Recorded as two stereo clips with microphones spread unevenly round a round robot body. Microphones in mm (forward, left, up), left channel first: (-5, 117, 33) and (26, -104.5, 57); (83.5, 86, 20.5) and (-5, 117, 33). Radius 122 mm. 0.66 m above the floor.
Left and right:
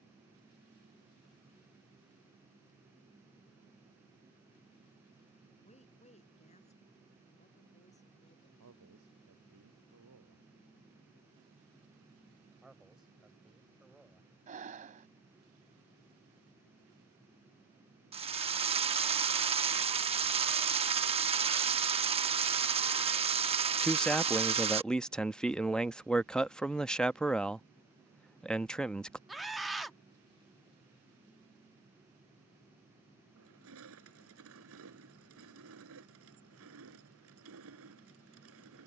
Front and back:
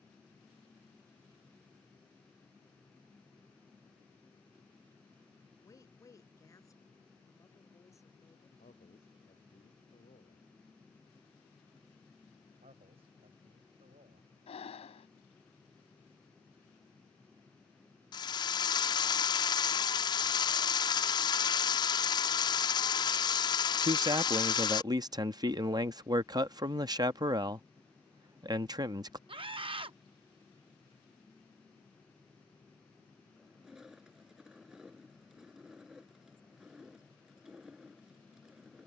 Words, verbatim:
Wait, wait, ask. Upper voice and vocals. Vocals have B for roll. Marbles have B for roll. Two saplings of at least ten feet in length were cut from the chaparral and trimmed.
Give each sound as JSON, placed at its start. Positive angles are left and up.
{"t": 5.6, "sound": "a woman speaking", "azimuth_deg": 35}
{"t": 8.6, "sound": "a man speaking", "azimuth_deg": -60}
{"t": 12.6, "sound": "a man speaking", "azimuth_deg": -170}
{"t": 14.5, "sound": "breathing", "azimuth_deg": -25}
{"t": 18.1, "sound": "a drill", "azimuth_deg": -20}
{"t": 23.8, "sound": "a man speaking", "azimuth_deg": 175}
{"t": 29.3, "sound": "a scream", "azimuth_deg": -175}
{"t": 33.4, "sound": "crushing", "azimuth_deg": -115}